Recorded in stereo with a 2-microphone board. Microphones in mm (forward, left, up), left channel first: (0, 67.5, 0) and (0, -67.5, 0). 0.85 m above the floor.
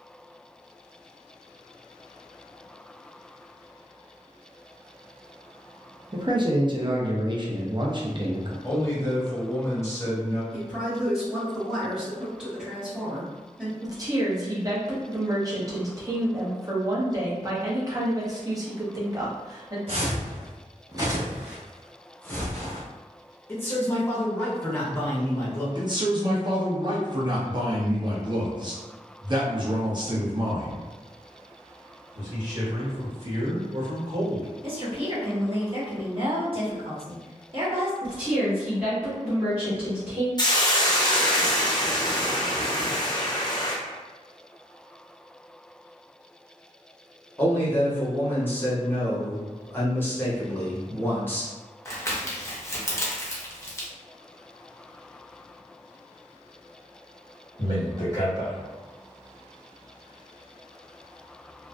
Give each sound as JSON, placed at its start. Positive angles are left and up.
{"t": 6.1, "sound": "a man speaking", "side_deg": -35, "distance_m": 0.5}
{"t": 8.6, "sound": "a man speaking", "side_deg": 25, "distance_m": 1.2}
{"t": 10.5, "sound": "a woman speaking", "side_deg": -5, "distance_m": 0.9}
{"t": 13.8, "sound": "a woman speaking", "side_deg": -25, "distance_m": 0.7}
{"t": 19.9, "sound": "footsteps", "side_deg": -50, "distance_m": 1.2}
{"t": 23.5, "sound": "a man speaking", "side_deg": 15, "distance_m": 0.8}
{"t": 25.8, "sound": "a man speaking", "side_deg": -35, "distance_m": 0.8}
{"t": 32.1, "sound": "a man speaking", "side_deg": -50, "distance_m": 1.2}
{"t": 34.6, "sound": "a woman speaking", "side_deg": -45, "distance_m": 1.2}
{"t": 38.0, "sound": "a woman speaking", "side_deg": -15, "distance_m": 1.1}
{"t": 40.4, "sound": "a hiss", "side_deg": 30, "distance_m": 0.6}
{"t": 47.4, "sound": "a man speaking", "side_deg": 15, "distance_m": 0.9}
{"t": 51.9, "sound": "crumpling", "side_deg": 20, "distance_m": 0.7}
{"t": 57.6, "sound": "a man speaking", "side_deg": -45, "distance_m": 1.2}